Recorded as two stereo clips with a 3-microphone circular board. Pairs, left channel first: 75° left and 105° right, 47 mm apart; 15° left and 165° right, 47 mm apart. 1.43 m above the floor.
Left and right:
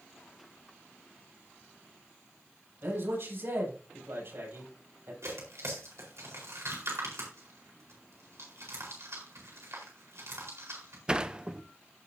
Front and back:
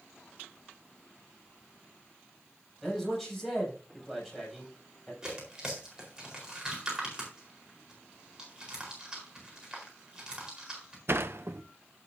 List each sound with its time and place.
2.8 s a man speaking: 75° right, 7 m
5.2 s tearing paper: 90° right, 4.5 m
11.1 s a sliding door: 170° right, 0.7 m